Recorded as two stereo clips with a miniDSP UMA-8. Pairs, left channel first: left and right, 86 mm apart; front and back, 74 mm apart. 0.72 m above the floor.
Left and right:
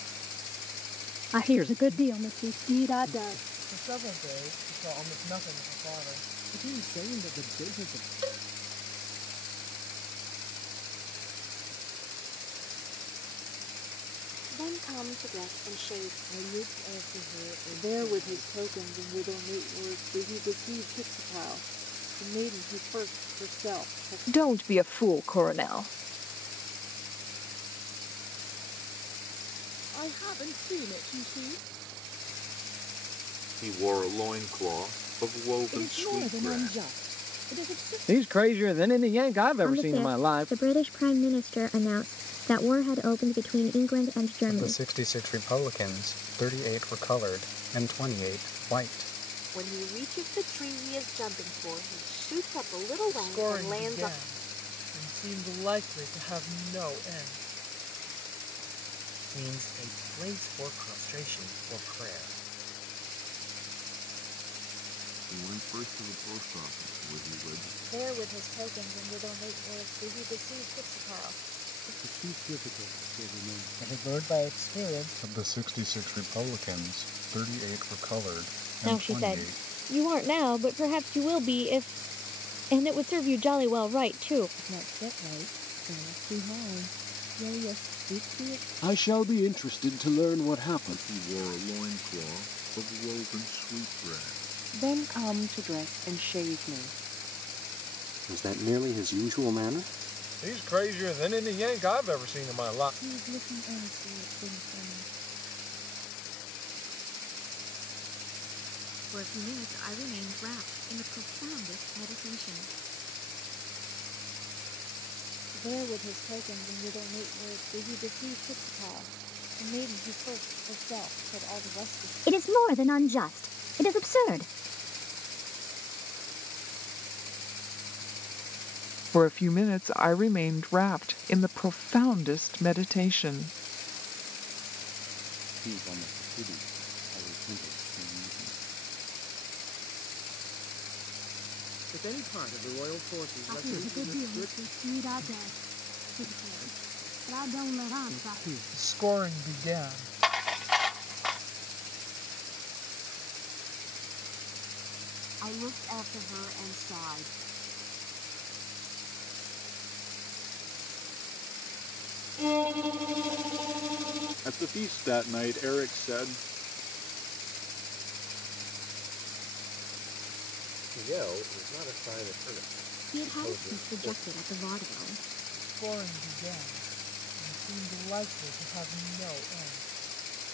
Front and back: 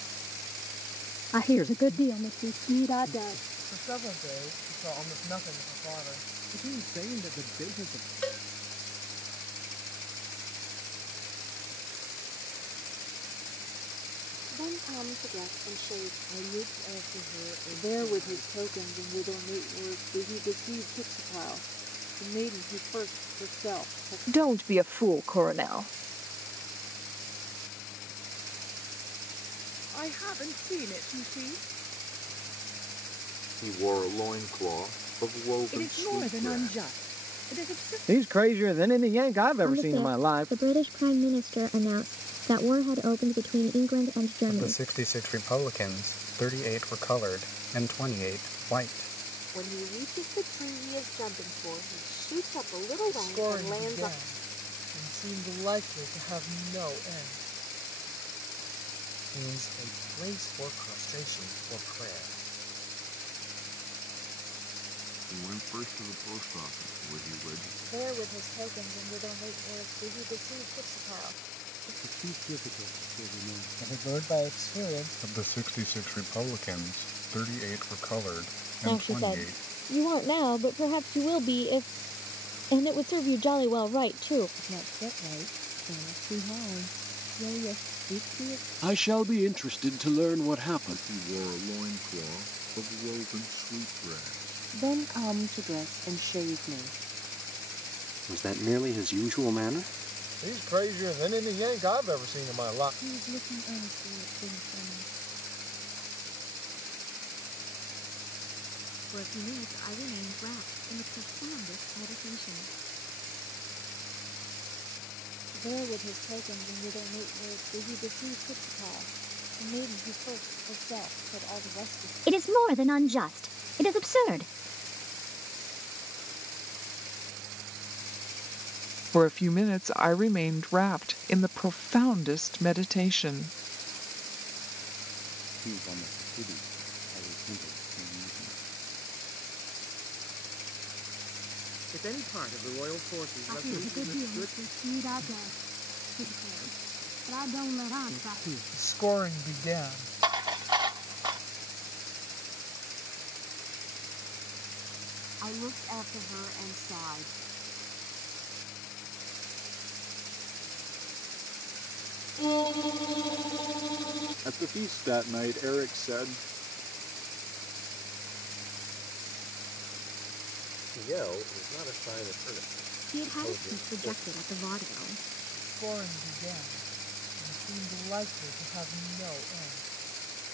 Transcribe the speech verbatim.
I hears a good deal, Mister Speed, I does. For several days, she saw almost nothing of her father. But he was saying that the business of... Then Tom forgot and shaved. I looked after her, and there with his tokens and with ornate words did he deceive Pixipile, the maiden who first herself has... Don't be a fool, Coronel. I haven't seen it, you see. He wore a loincloth of woven sweetgrass. He's crazier than any Yank I've ever seen in my life. The British Prime Minister announced that war had opened between England and Germany. Of the sixty-six Republicans, thirty-eight were colored and twenty-eight white. When he reaches the tree he is jumping for, he shoots up a little rank and lands on... and seemed likely to have no end. Means a place for prostration or prayer. He went first to the post office, where he would... There with his tokens and with ornate words did he deceive Pixipile. The chief difficulty, said the man. I have learned by experience. Of the sixty-six Republicans, thirty-eight were colored and now twenty-eight... Said, you aren't now, but perhaps you will be if... And it would serve you jolly well right, too. Not that right. That's behind. Yeah, yes. I shall be interested to learn what happened. He wore a loincloth of woven sweetgrass. Then come to dress and shave me. Was that merely his usual manner? He's crazier than any Yank I've ever seen in my life. He was looking earnestly at King Simon. For a few minutes I remained wrapped in the profoundest meditation. There with his tokens and with ornate words did he deceive Pixipile, the maiden who first herself said all the rest of it. It is more than unjust. It is absurd. For a few minutes I remained wrapped in the profoundest meditation. He was almost a pity. I repented for anything. If any part of the royal forces... I hear a good deal, Mister Speed, I does, he declared. But I don't let on if I hear. The scoring began. I looked after her and sighed. At the feast that night, Eric said, The yell was not a sign of earnestness. He had had his feet projected at the vaudeville. Scoring began, and seemed likely to have no end.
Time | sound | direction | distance
1.3 | a woman speaking | 30° right | ?
3.7 | a woman speaking | 70° right | ?
6.5 | a man speaking | 110° left | ?
8.2 | a cowbell | 70° right | ?
14.5 | a woman speaking | straight behind | ?
16.3 | a woman speaking | 70° left | ?
17.7 | a woman speaking | 50° right | ?
24.3 | a woman speaking | 145° left | ?
29.9 | a woman speaking | 65° left | ?
33.6 | a man speaking | straight ahead | ?
35.7 | a woman speaking | 75° right | ?
38.1 | a man speaking | 150° right | ?
39.6 | a woman speaking | 165° left | ?
44.5 | a man speaking | 50° left | ?
49.5 | a woman speaking | 10° left | ?
53.1 | a woman speaking | 160° right | ?
59.3 | a man speaking | 25° right | ?
65.3 | a man speaking | 100° right | ?
67.8 | a woman speaking | 140° right | ?
72.0 | a man speaking | 10° right | ?
73.8 | a man speaking | 30° left | ?
75.2 | a man speaking | 65° right | ?
78.8 | a woman speaking | 15° right | ?
84.6 | a woman speaking | 80° right | ?
88.8 | a man speaking | 100° left | ?
91.1 | a man speaking | 150° left | ?
94.7 | a woman speaking | 155° right | ?
98.3 | a man speaking | 105° right | ?
100.4 | a man speaking | 175° right | ?
103.0 | a woman speaking | 60° right | ?
109.1 | a woman speaking | 5° right | ?
115.5 | a woman speaking | 30° left | ?
122.3 | a woman speaking | 105° left | ?
129.1 | a woman speaking | 75° left | ?
135.6 | a man speaking | 35° right | ?
141.9 | a man speaking | 65° left | ?
143.5 | a woman speaking | 135° right | ?
148.7 | a woman speaking | 45° right | ?
150.2 | dishes clattering | straight behind | ?
155.4 | a woman speaking | 140° right | ?
162.4 | a violin | 20° right | ?
164.4 | a man speaking | 155° left | ?
170.9 | a man speaking | 55° right | ?
173.1 | a woman speaking | 60° left | ?
175.5 | a woman speaking | 130° left | ?